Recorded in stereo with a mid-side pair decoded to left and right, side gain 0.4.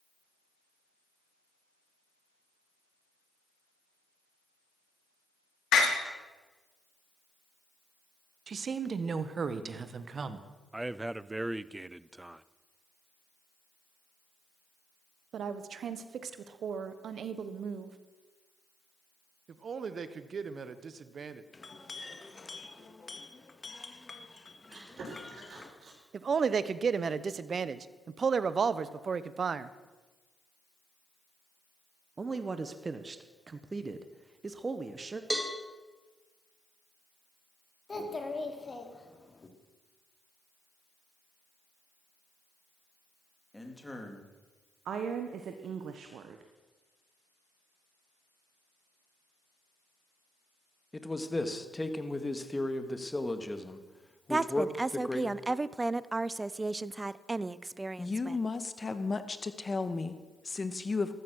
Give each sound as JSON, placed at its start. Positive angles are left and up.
{"t": 5.7, "sound": "a door slam", "azimuth_deg": 70, "distance_m": 2.5}
{"t": 8.5, "sound": "a woman speaking", "azimuth_deg": -50, "distance_m": 1.4}
{"t": 10.7, "sound": "a man speaking", "azimuth_deg": -15, "distance_m": 0.7}
{"t": 15.3, "sound": "a woman speaking", "azimuth_deg": -65, "distance_m": 1.4}
{"t": 19.5, "sound": "a man speaking", "azimuth_deg": -50, "distance_m": 1.3}
{"t": 21.5, "sound": "a clink", "azimuth_deg": 30, "distance_m": 1.9}
{"t": 24.7, "sound": "chewing", "azimuth_deg": -55, "distance_m": 7.0}
{"t": 26.1, "sound": "a man speaking", "azimuth_deg": -45, "distance_m": 1.0}
{"t": 32.2, "sound": "a man speaking", "azimuth_deg": -35, "distance_m": 1.2}
{"t": 35.3, "sound": "a cowbell", "azimuth_deg": -5, "distance_m": 3.0}
{"t": 37.9, "sound": "a child speaking", "azimuth_deg": 30, "distance_m": 3.5}
{"t": 43.5, "sound": "a man speaking", "azimuth_deg": 10, "distance_m": 3.5}
{"t": 44.9, "sound": "a woman speaking", "azimuth_deg": -65, "distance_m": 1.3}
{"t": 50.9, "sound": "a man speaking", "azimuth_deg": 15, "distance_m": 1.9}
{"t": 54.3, "sound": "a woman speaking", "azimuth_deg": -20, "distance_m": 0.7}
{"t": 58.0, "sound": "a woman speaking", "azimuth_deg": 30, "distance_m": 1.6}